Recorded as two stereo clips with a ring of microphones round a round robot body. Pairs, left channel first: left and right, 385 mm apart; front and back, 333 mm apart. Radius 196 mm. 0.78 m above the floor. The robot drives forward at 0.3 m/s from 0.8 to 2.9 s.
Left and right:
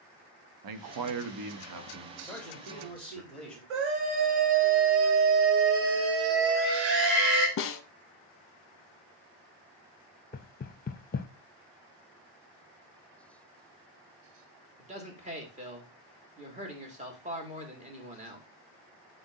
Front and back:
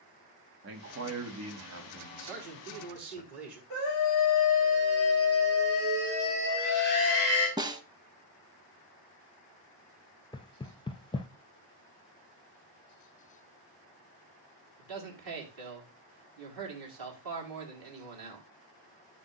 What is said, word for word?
I inquire the inhabitants Sergeant Theodore C. Sir- Glazier. It doesn't pay, Phil. You're hurting yourself far more than anyone else.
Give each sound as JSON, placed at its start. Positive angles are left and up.
{"t": 0.6, "sound": "a man speaking", "azimuth_deg": -125, "distance_m": 1.0}
{"t": 2.2, "sound": "a man speaking", "azimuth_deg": 175, "distance_m": 4.0}
{"t": 3.7, "sound": "a scream", "azimuth_deg": -65, "distance_m": 4.5}
{"t": 7.6, "sound": "a snare drum", "azimuth_deg": 110, "distance_m": 0.8}
{"t": 10.3, "sound": "knocking", "azimuth_deg": 60, "distance_m": 0.5}
{"t": 14.8, "sound": "a man speaking", "azimuth_deg": -160, "distance_m": 2.0}